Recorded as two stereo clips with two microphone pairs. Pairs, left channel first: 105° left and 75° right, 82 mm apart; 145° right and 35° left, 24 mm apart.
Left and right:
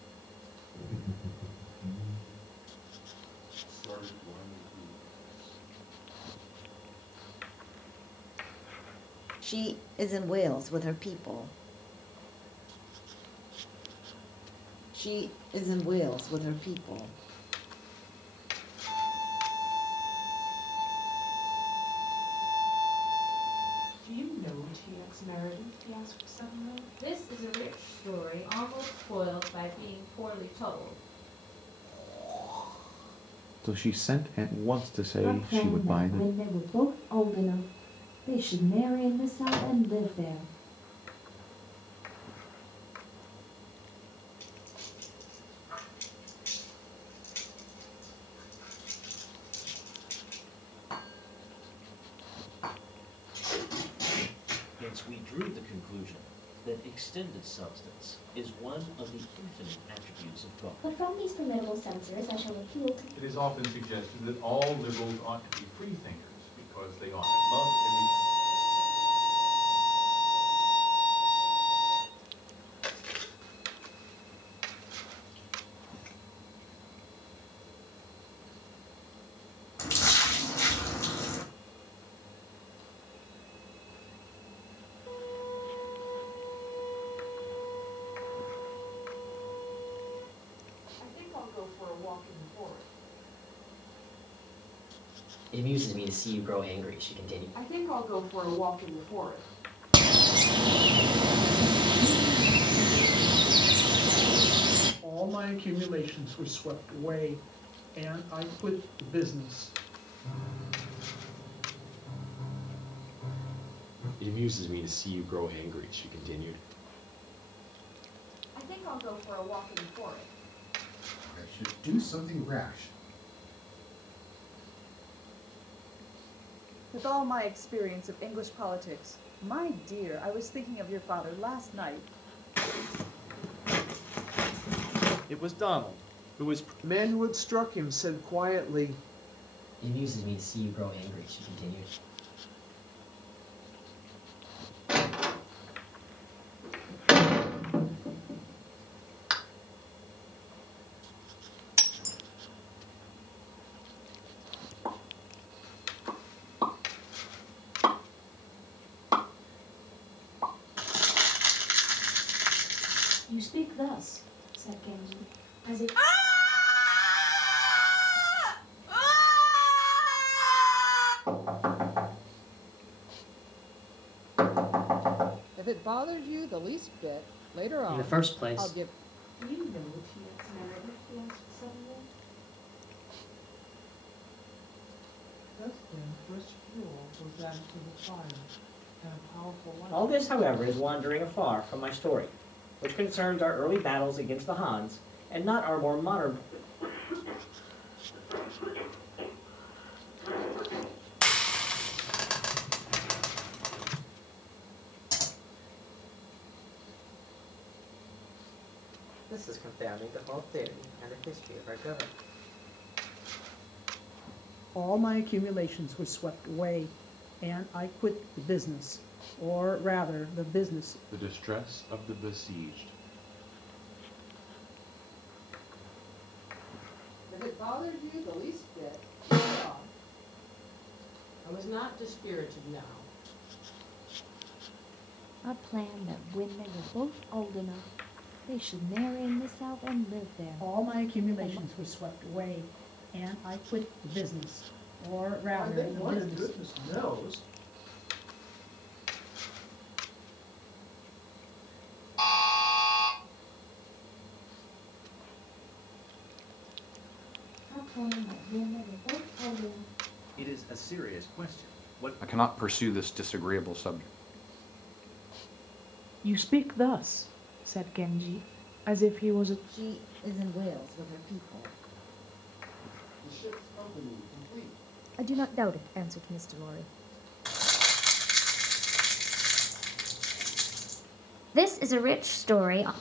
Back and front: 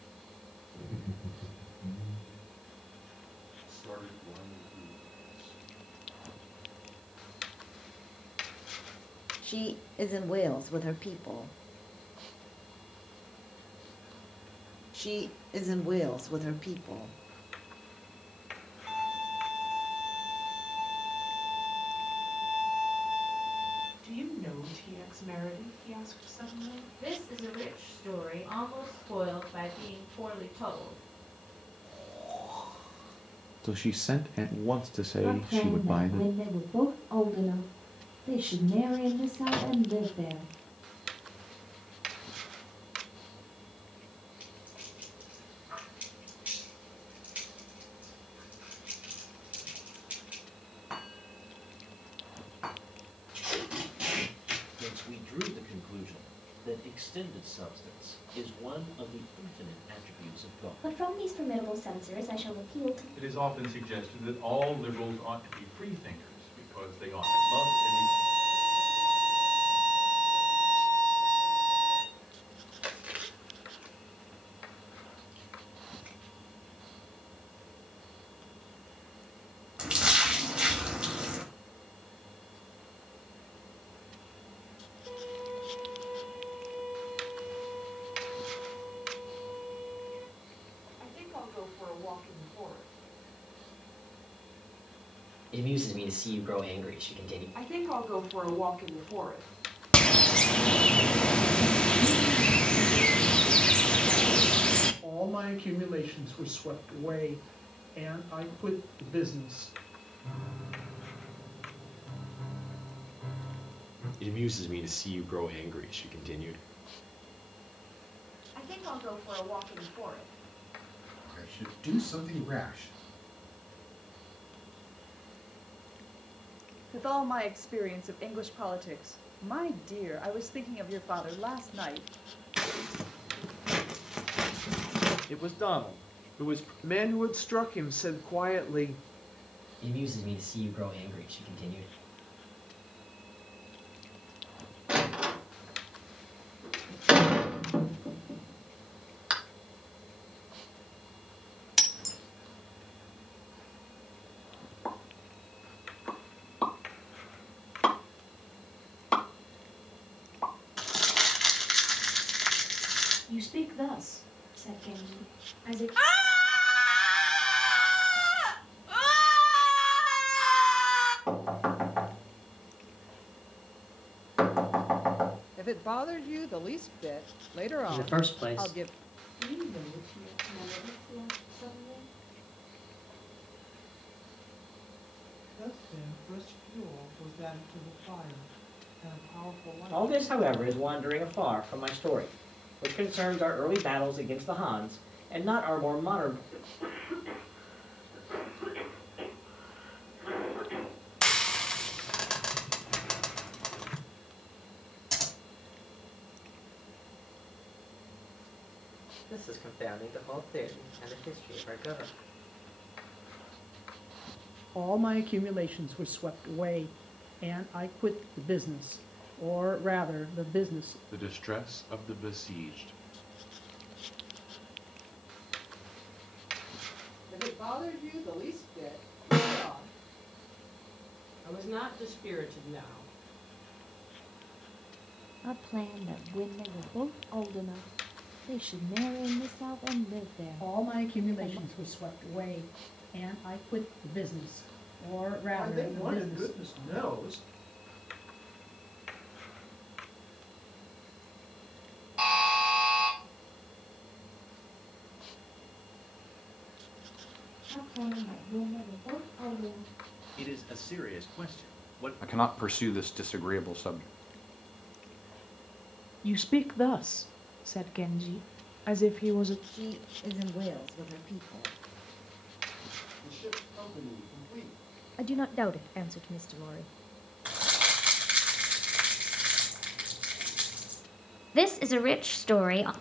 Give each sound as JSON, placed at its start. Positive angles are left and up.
{"t": 0.7, "sound": "laughter", "azimuth_deg": 25, "distance_m": 1.4}
{"t": 3.7, "sound": "a man speaking", "azimuth_deg": 80, "distance_m": 3.0}
{"t": 9.4, "sound": "a woman speaking", "azimuth_deg": -175, "distance_m": 0.7}
{"t": 14.9, "sound": "a woman speaking", "azimuth_deg": 115, "distance_m": 1.2}
{"t": 18.9, "sound": "a violin", "azimuth_deg": -35, "distance_m": 1.0}
{"t": 24.0, "sound": "a woman speaking", "azimuth_deg": 95, "distance_m": 5.0}
{"t": 27.0, "sound": "a woman speaking", "azimuth_deg": 75, "distance_m": 5.5}
{"t": 31.8, "sound": "snoring", "azimuth_deg": 80, "distance_m": 6.0}
{"t": 33.6, "sound": "a man speaking", "azimuth_deg": -25, "distance_m": 0.6}
{"t": 35.2, "sound": "a woman speaking", "azimuth_deg": 45, "distance_m": 2.0}
{"t": 39.5, "sound": "a microwave", "azimuth_deg": -130, "distance_m": 2.0}
{"t": 44.4, "sound": "a rattle", "azimuth_deg": 45, "distance_m": 4.0}
{"t": 50.9, "sound": "a chime", "azimuth_deg": 105, "distance_m": 5.5}
{"t": 53.3, "sound": "tape being pulled", "azimuth_deg": 75, "distance_m": 6.0}
{"t": 54.8, "sound": "a man speaking", "azimuth_deg": 25, "distance_m": 2.5}
{"t": 60.8, "sound": "a woman speaking", "azimuth_deg": 105, "distance_m": 3.5}
{"t": 63.2, "sound": "a man speaking", "azimuth_deg": 65, "distance_m": 5.5}
{"t": 67.2, "sound": "a violin", "azimuth_deg": 80, "distance_m": 3.0}
{"t": 72.8, "sound": "chewing", "azimuth_deg": 30, "distance_m": 1.3}
{"t": 79.8, "sound": "a splash", "azimuth_deg": 65, "distance_m": 2.0}
{"t": 85.1, "sound": "a violin", "azimuth_deg": 75, "distance_m": 5.5}
{"t": 91.0, "sound": "a woman speaking", "azimuth_deg": 115, "distance_m": 3.5}
{"t": 95.5, "sound": "a man speaking", "azimuth_deg": -10, "distance_m": 3.0}
{"t": 97.5, "sound": "a woman speaking", "azimuth_deg": 85, "distance_m": 4.5}
{"t": 99.9, "sound": "a bird", "azimuth_deg": -95, "distance_m": 0.6}
{"t": 105.0, "sound": "a woman speaking", "azimuth_deg": -5, "distance_m": 3.0}
{"t": 110.2, "sound": "a piano", "azimuth_deg": 70, "distance_m": 5.0}
{"t": 114.2, "sound": "a man speaking", "azimuth_deg": -50, "distance_m": 1.2}
{"t": 118.5, "sound": "a woman speaking", "azimuth_deg": 80, "distance_m": 3.5}
{"t": 121.2, "sound": "a man speaking", "azimuth_deg": 130, "distance_m": 2.5}
{"t": 126.9, "sound": "a woman speaking", "azimuth_deg": -30, "distance_m": 1.0}
{"t": 132.6, "sound": "scissors", "azimuth_deg": 70, "distance_m": 0.8}
{"t": 135.3, "sound": "a man speaking", "azimuth_deg": -165, "distance_m": 0.9}
{"t": 136.8, "sound": "a woman speaking", "azimuth_deg": -115, "distance_m": 0.8}
{"t": 139.8, "sound": "a man speaking", "azimuth_deg": 65, "distance_m": 3.0}
{"t": 144.9, "sound": "a door slam", "azimuth_deg": -5, "distance_m": 1.6}
{"t": 151.8, "sound": "breaking glass", "azimuth_deg": -50, "distance_m": 1.1}
{"t": 154.8, "sound": "a pop", "azimuth_deg": -105, "distance_m": 1.5}
{"t": 160.8, "sound": "crumpling", "azimuth_deg": -75, "distance_m": 1.2}
{"t": 163.3, "sound": "a woman speaking", "azimuth_deg": 95, "distance_m": 7.0}
{"t": 166.0, "sound": "a scream", "azimuth_deg": 150, "distance_m": 1.1}
{"t": 171.3, "sound": "knocking", "azimuth_deg": -45, "distance_m": 2.0}
{"t": 175.6, "sound": "a woman speaking", "azimuth_deg": -95, "distance_m": 0.5}
{"t": 177.9, "sound": "a man speaking", "azimuth_deg": -175, "distance_m": 1.3}
{"t": 179.4, "sound": "a woman speaking", "azimuth_deg": 45, "distance_m": 3.5}
{"t": 185.6, "sound": "a woman speaking", "azimuth_deg": 110, "distance_m": 3.5}
{"t": 189.9, "sound": "a man speaking", "azimuth_deg": 40, "distance_m": 2.0}
{"t": 196.5, "sound": "a cough", "azimuth_deg": 105, "distance_m": 5.5}
{"t": 201.2, "sound": "frying", "azimuth_deg": 175, "distance_m": 0.8}
{"t": 205.1, "sound": "scissors", "azimuth_deg": 130, "distance_m": 2.5}
{"t": 209.3, "sound": "a man speaking", "azimuth_deg": -120, "distance_m": 1.6}
{"t": 214.8, "sound": "a woman speaking", "azimuth_deg": 45, "distance_m": 0.7}
{"t": 221.1, "sound": "a man speaking", "azimuth_deg": -65, "distance_m": 0.9}
{"t": 227.3, "sound": "a woman speaking", "azimuth_deg": 95, "distance_m": 5.0}
{"t": 229.3, "sound": "a snare drum", "azimuth_deg": 120, "distance_m": 3.0}
{"t": 231.4, "sound": "a woman speaking", "azimuth_deg": 70, "distance_m": 4.5}
{"t": 235.4, "sound": "a woman speaking", "azimuth_deg": -5, "distance_m": 0.7}
{"t": 240.6, "sound": "a woman speaking", "azimuth_deg": -145, "distance_m": 1.9}
{"t": 245.5, "sound": "a man speaking", "azimuth_deg": 95, "distance_m": 3.5}
{"t": 252.2, "sound": "a buzzer", "azimuth_deg": 75, "distance_m": 4.0}
{"t": 257.7, "sound": "a woman speaking", "azimuth_deg": 90, "distance_m": 5.0}
{"t": 260.4, "sound": "a man speaking", "azimuth_deg": 160, "distance_m": 1.3}
{"t": 262.2, "sound": "a man speaking", "azimuth_deg": 180, "distance_m": 0.6}
{"t": 266.2, "sound": "a woman speaking", "azimuth_deg": -135, "distance_m": 0.6}
{"t": 269.7, "sound": "a woman speaking", "azimuth_deg": -55, "distance_m": 1.0}
{"t": 273.2, "sound": "a man speaking", "azimuth_deg": 80, "distance_m": 3.5}
{"t": 275.2, "sound": "a woman speaking", "azimuth_deg": -110, "distance_m": 0.5}
{"t": 277.4, "sound": "crumpling", "azimuth_deg": 15, "distance_m": 3.0}
{"t": 281.6, "sound": "a woman speaking", "azimuth_deg": -100, "distance_m": 0.6}